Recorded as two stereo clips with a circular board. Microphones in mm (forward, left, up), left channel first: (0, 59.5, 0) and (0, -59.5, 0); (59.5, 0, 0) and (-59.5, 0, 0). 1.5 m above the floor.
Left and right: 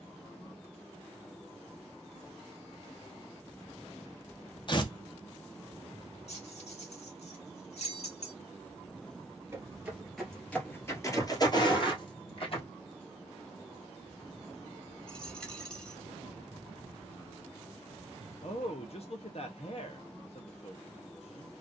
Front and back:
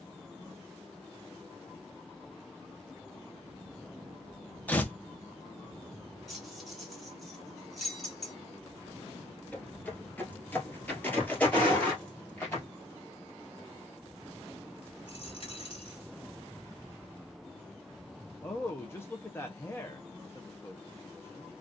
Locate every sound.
4.7 s tearing paper: 70° left, 0.8 m
6.3 s keys jangling: 85° left, 1.5 m
9.5 s footsteps: 60° right, 1.6 m; by 12.7 s 75° left, 2.5 m
15.1 s a dropped coin: 5° left, 1.6 m
18.4 s a man speaking: 65° left, 0.6 m